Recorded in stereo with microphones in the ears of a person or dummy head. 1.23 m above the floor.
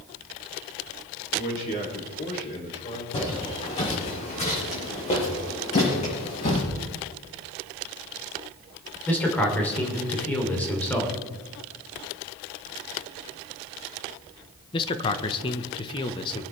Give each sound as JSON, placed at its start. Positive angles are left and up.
{"t": 1.3, "sound": "a man speaking", "side_deg": 60, "distance_m": 4.0}
{"t": 3.1, "sound": "footsteps", "side_deg": 30, "distance_m": 5.5}
{"t": 9.1, "sound": "a man speaking", "side_deg": 10, "distance_m": 3.5}
{"t": 14.7, "sound": "a man speaking", "side_deg": 25, "distance_m": 1.3}